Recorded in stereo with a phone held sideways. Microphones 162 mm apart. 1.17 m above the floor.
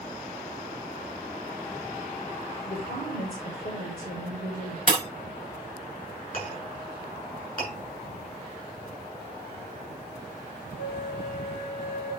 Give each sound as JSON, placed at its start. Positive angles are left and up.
{"t": 2.6, "sound": "a woman speaking", "side_deg": 70, "distance_m": 5.0}
{"t": 4.9, "sound": "breaking glass", "side_deg": 50, "distance_m": 5.0}
{"t": 6.3, "sound": "a clink", "side_deg": 60, "distance_m": 7.5}
{"t": 10.8, "sound": "a flute", "side_deg": 85, "distance_m": 6.0}